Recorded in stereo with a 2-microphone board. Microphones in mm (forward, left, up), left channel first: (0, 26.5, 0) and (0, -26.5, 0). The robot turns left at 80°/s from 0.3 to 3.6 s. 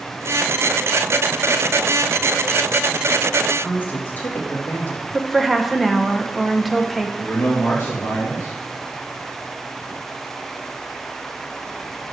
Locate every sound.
3.6 s a woman speaking: 40° left (ahead or behind), 3 m; by 5.0 s 35° left (ahead or behind), 3 m
5.1 s a woman speaking: centre (ahead or behind), 0.9 m
7.2 s a man speaking: 65° left (ahead or behind), 2 m